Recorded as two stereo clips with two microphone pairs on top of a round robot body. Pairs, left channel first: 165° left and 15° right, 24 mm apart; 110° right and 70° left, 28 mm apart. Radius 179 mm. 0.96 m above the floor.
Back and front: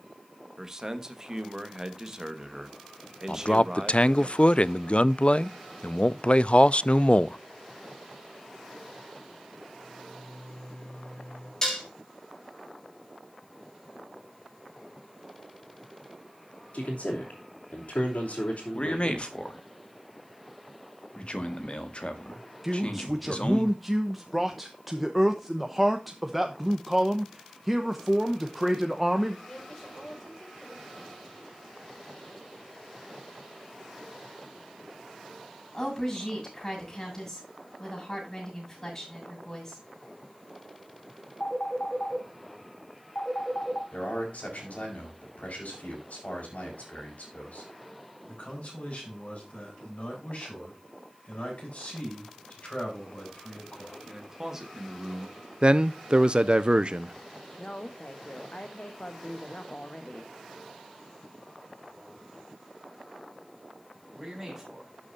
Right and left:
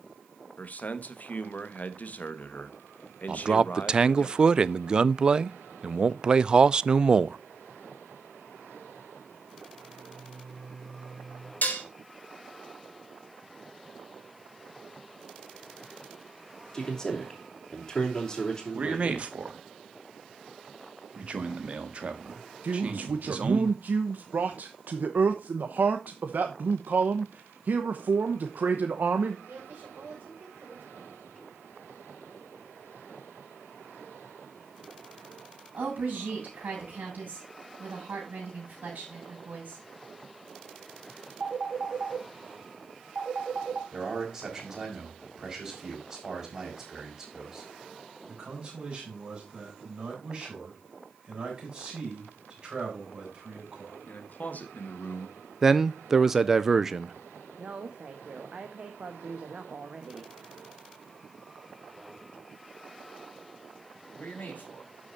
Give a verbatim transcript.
Her sense of humor had deserted her. And I'll she drop the tanglefoot and the gunplay and won't play hoss no more. She considered and turned on Sir Richmond. What are you made for? Rejoined the male traveler. Fumes which are moon hues brought to the earth in the heart of that blue column, here reformed to create an army. Oh, Brigitte, cried the Countess, with a heart-rending inflection in her voice. There are exceptions, I know, but precious few, as far as my experience goes. The consolation was that the night was short, and I could see to travel by three o'clock. In a closet in the room. Then there was a diversion. No, thank you. I pay club dues enough already. What are you made for?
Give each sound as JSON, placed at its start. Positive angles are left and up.
{"t": 0.6, "sound": "a man speaking", "azimuth_deg": -80, "distance_m": 1.6}
{"t": 3.3, "sound": "a man speaking", "azimuth_deg": 135, "distance_m": 0.5}
{"t": 9.7, "sound": "a microwave", "azimuth_deg": 150, "distance_m": 4.0}
{"t": 11.6, "sound": "dishes clattering", "azimuth_deg": -125, "distance_m": 3.0}
{"t": 16.7, "sound": "a man speaking", "azimuth_deg": -175, "distance_m": 3.5}
{"t": 18.7, "sound": "a man speaking", "azimuth_deg": 125, "distance_m": 2.0}
{"t": 22.6, "sound": "a man speaking", "azimuth_deg": 75, "distance_m": 1.2}
{"t": 29.5, "sound": "a woman speaking", "azimuth_deg": 105, "distance_m": 6.0}
{"t": 35.7, "sound": "a woman speaking", "azimuth_deg": 95, "distance_m": 7.5}
{"t": 41.4, "sound": "a phone ringing", "azimuth_deg": 125, "distance_m": 4.5}
{"t": 43.9, "sound": "a man speaking", "azimuth_deg": 145, "distance_m": 6.0}
{"t": 48.3, "sound": "a man speaking", "azimuth_deg": 130, "distance_m": 7.5}
{"t": 54.1, "sound": "a man speaking", "azimuth_deg": -85, "distance_m": 1.9}
{"t": 55.6, "sound": "a man speaking", "azimuth_deg": 0, "distance_m": 0.7}
{"t": 57.6, "sound": "a woman speaking", "azimuth_deg": 125, "distance_m": 1.5}
{"t": 64.2, "sound": "a man speaking", "azimuth_deg": -95, "distance_m": 4.5}